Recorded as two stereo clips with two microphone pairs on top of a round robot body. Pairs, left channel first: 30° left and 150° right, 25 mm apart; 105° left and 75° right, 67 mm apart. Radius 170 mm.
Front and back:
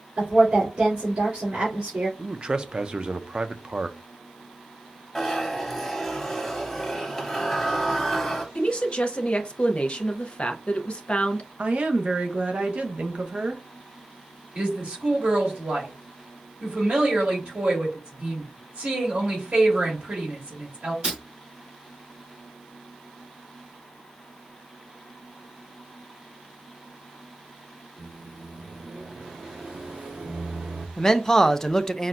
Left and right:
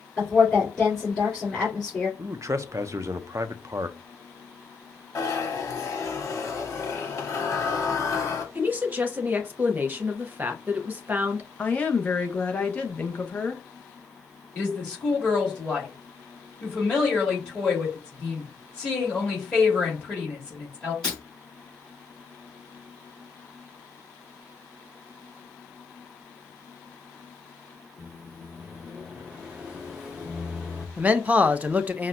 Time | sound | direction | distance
0.2 | a woman speaking | 175° right | 3 m
2.2 | a man speaking | 95° right | 0.5 m
5.2 | a zipper | 90° left | 1.2 m
8.6 | a woman speaking | 10° right | 0.7 m
11.6 | a woman speaking | 175° left | 0.8 m
14.6 | a woman speaking | straight behind | 2 m
21.0 | breaking glass | straight behind | 2.5 m
28.0 | a microwave | 145° right | 0.9 m
31.0 | a man speaking | 15° right | 0.6 m